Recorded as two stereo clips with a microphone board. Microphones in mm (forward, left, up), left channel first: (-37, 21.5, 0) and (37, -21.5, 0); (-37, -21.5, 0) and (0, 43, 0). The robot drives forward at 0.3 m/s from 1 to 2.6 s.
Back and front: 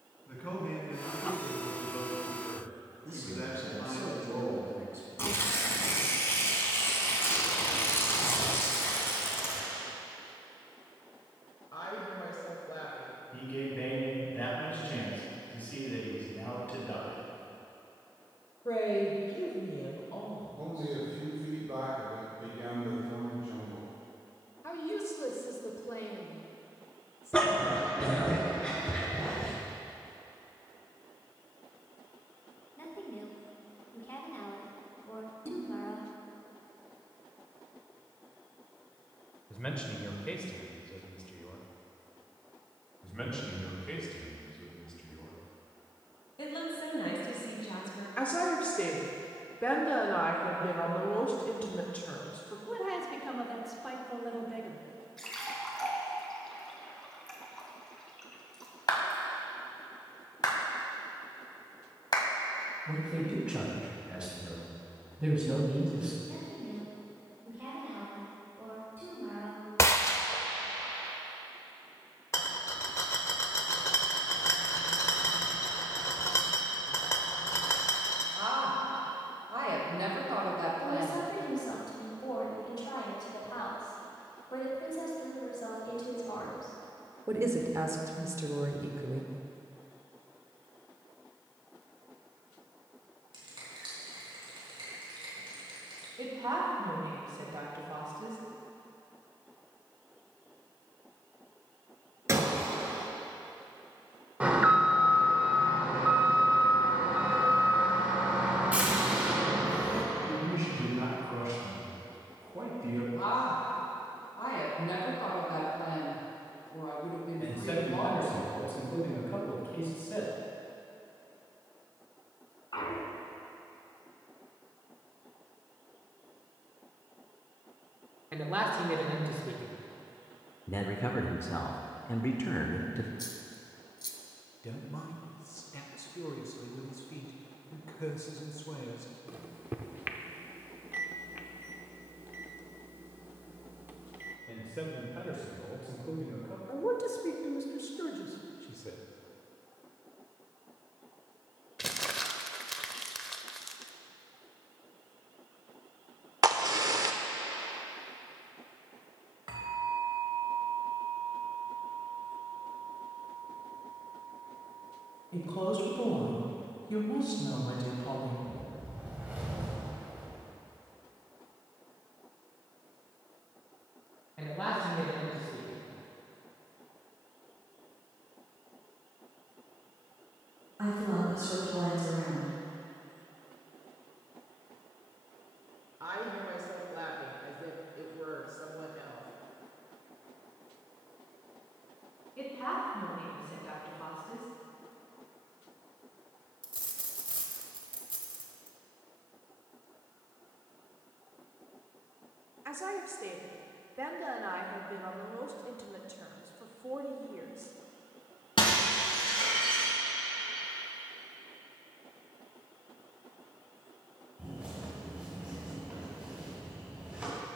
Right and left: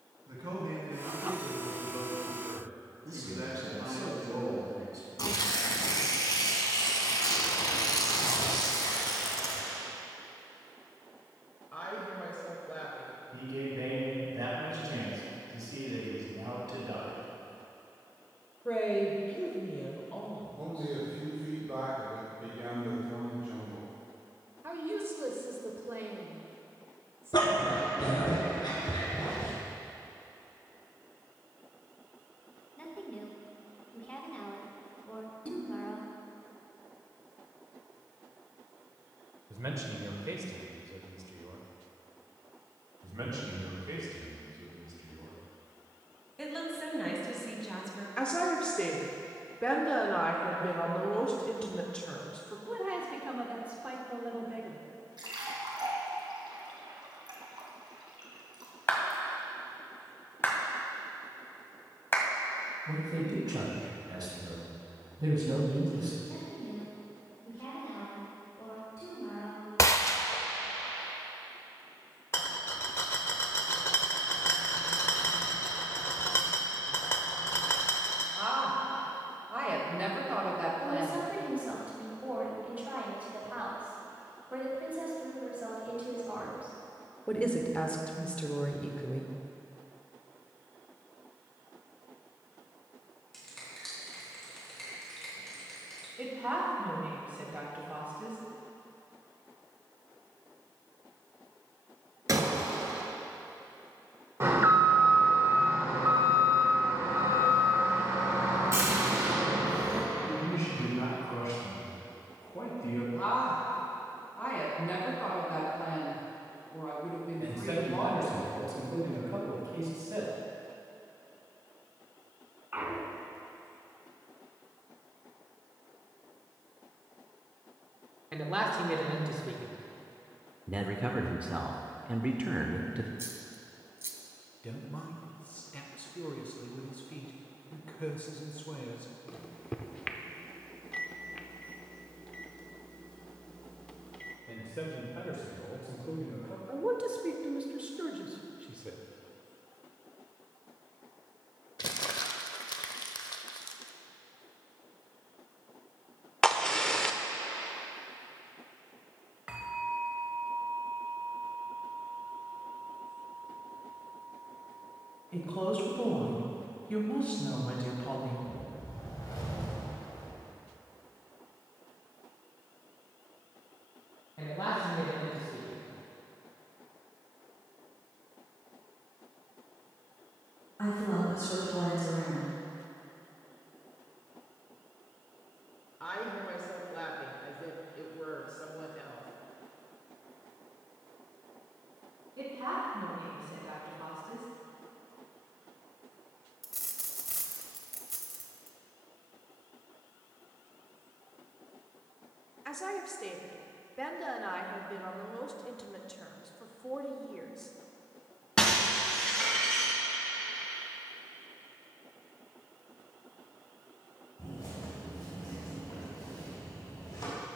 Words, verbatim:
The Kohen is this was actually so old. I hear myself laughing. He gave Bane that much chance to see that he was now to die. Pray, give me an alms. Only a few feet back of it began the thorny jungle. How useless is the plain? Nothing new. We have an hour, or tomorrow. Is mentioning your case to me, said Mister York. Is mentioning your case to me, said Mister York. It looks so nice to see Jasper. As I have stated, Benda and I have been on the most intimate terms for... What has become of that spiteful little beggar? What if they do try to ask the girl? There is no need to... Nothing new. We have an hour, or tomorrow. Ah, I have never thought of that plan. He suffered himself to be born and tried to the palace, where the princess threw herself into his arms. What is it? Asked Mister Rory eagerly. It hath no name, said Doctor Faustus. You wish you did not crush me. Quite the other. Ah, I have never thought of that plan, or I would have been... And seven minor samples, including a couple of cases set. And at last he made an end to speaking. Ned recovered himself and returned to... Don't mind. Stamps furiously with his feet and curses and swears. And seven Patterson bolts, including a couple... I want to speak to Mister Sturgis, she said. Enclosed with the line, you must know, my dear Pauline. And at last he made an end to speaking. I throw a short glance around. I hear myself laughing as if it were someone else. It hath no name, said Doctor Faustus. As I have stated, Benda and I have been on the most intimate terms for forty years.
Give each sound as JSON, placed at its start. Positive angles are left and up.
{"t": 0.3, "sound": "a man speaking", "azimuth_deg": 80, "distance_m": 3.5}
{"t": 3.0, "sound": "a man speaking", "azimuth_deg": 25, "distance_m": 3.0}
{"t": 5.2, "sound": "tearing paper", "azimuth_deg": -150, "distance_m": 1.2}
{"t": 11.7, "sound": "a woman speaking", "azimuth_deg": 175, "distance_m": 1.7}
{"t": 13.3, "sound": "a man speaking", "azimuth_deg": 85, "distance_m": 4.0}
{"t": 18.6, "sound": "a man speaking", "azimuth_deg": 175, "distance_m": 1.2}
{"t": 20.6, "sound": "a man speaking", "azimuth_deg": 10, "distance_m": 2.0}
{"t": 24.6, "sound": "a woman speaking", "azimuth_deg": 105, "distance_m": 1.5}
{"t": 27.3, "sound": "a dog barking", "azimuth_deg": -135, "distance_m": 2.5}
{"t": 32.8, "sound": "a woman speaking", "azimuth_deg": -175, "distance_m": 1.6}
{"t": 35.5, "sound": "a ringtone", "azimuth_deg": 20, "distance_m": 1.9}
{"t": 39.5, "sound": "a man speaking", "azimuth_deg": 75, "distance_m": 1.5}
{"t": 43.0, "sound": "a man speaking", "azimuth_deg": 70, "distance_m": 2.5}
{"t": 46.4, "sound": "a woman speaking", "azimuth_deg": 155, "distance_m": 2.5}
{"t": 48.2, "sound": "a woman speaking", "azimuth_deg": -170, "distance_m": 1.0}
{"t": 52.7, "sound": "a woman speaking", "azimuth_deg": 60, "distance_m": 1.3}
{"t": 55.2, "sound": "a splash", "azimuth_deg": 65, "distance_m": 1.8}
{"t": 58.9, "sound": "a clap", "azimuth_deg": 180, "distance_m": 1.8}
{"t": 62.9, "sound": "a man speaking", "azimuth_deg": 45, "distance_m": 2.5}
{"t": 66.3, "sound": "a woman speaking", "azimuth_deg": -90, "distance_m": 2.5}
{"t": 69.8, "sound": "a gunshot", "azimuth_deg": -160, "distance_m": 0.6}
{"t": 72.3, "sound": "a rattle", "azimuth_deg": -165, "distance_m": 0.9}
{"t": 78.3, "sound": "a woman speaking", "azimuth_deg": -5, "distance_m": 2.5}
{"t": 80.8, "sound": "a woman speaking", "azimuth_deg": 125, "distance_m": 3.0}
{"t": 87.3, "sound": "a woman speaking", "azimuth_deg": -55, "distance_m": 1.1}
{"t": 93.3, "sound": "a finger snap", "azimuth_deg": -35, "distance_m": 3.5}
{"t": 96.2, "sound": "a woman speaking", "azimuth_deg": -5, "distance_m": 2.5}
{"t": 102.3, "sound": "breaking glass", "azimuth_deg": 25, "distance_m": 1.6}
{"t": 104.4, "sound": "an alarm", "azimuth_deg": 35, "distance_m": 1.6}
{"t": 110.1, "sound": "a man speaking", "azimuth_deg": -80, "distance_m": 3.5}
{"t": 113.1, "sound": "a woman speaking", "azimuth_deg": 175, "distance_m": 3.5}
{"t": 117.4, "sound": "a man speaking", "azimuth_deg": 90, "distance_m": 3.5}
{"t": 122.7, "sound": "a clunk", "azimuth_deg": 125, "distance_m": 1.1}
{"t": 128.3, "sound": "a man speaking", "azimuth_deg": 5, "distance_m": 1.3}
{"t": 130.7, "sound": "a man speaking", "azimuth_deg": 120, "distance_m": 0.8}
{"t": 133.2, "sound": "a dropped coin", "azimuth_deg": 115, "distance_m": 0.8}
{"t": 134.6, "sound": "a man speaking", "azimuth_deg": 180, "distance_m": 1.4}
{"t": 139.3, "sound": "a microwave", "azimuth_deg": -60, "distance_m": 0.6}
{"t": 144.5, "sound": "a man speaking", "azimuth_deg": -85, "distance_m": 1.5}
{"t": 146.7, "sound": "a man speaking", "azimuth_deg": 120, "distance_m": 1.2}
{"t": 151.8, "sound": "crumpling", "azimuth_deg": -125, "distance_m": 0.7}
{"t": 156.4, "sound": "a crack", "azimuth_deg": -40, "distance_m": 0.6}
{"t": 159.5, "sound": "a bell", "azimuth_deg": -10, "distance_m": 1.1}
{"t": 165.3, "sound": "a woman speaking", "azimuth_deg": 170, "distance_m": 2.5}
{"t": 168.4, "sound": "a whoosh", "azimuth_deg": -95, "distance_m": 1.8}
{"t": 174.4, "sound": "a man speaking", "azimuth_deg": -135, "distance_m": 2.5}
{"t": 180.8, "sound": "a woman speaking", "azimuth_deg": -75, "distance_m": 3.0}
{"t": 186.0, "sound": "a woman speaking", "azimuth_deg": -55, "distance_m": 1.2}
{"t": 192.4, "sound": "a woman speaking", "azimuth_deg": 75, "distance_m": 4.0}
{"t": 196.6, "sound": "a dropped coin", "azimuth_deg": -30, "distance_m": 1.0}
{"t": 202.7, "sound": "a woman speaking", "azimuth_deg": -40, "distance_m": 0.9}
{"t": 208.6, "sound": "breaking glass", "azimuth_deg": 165, "distance_m": 4.0}
{"t": 214.4, "sound": "a bird", "azimuth_deg": -105, "distance_m": 4.0}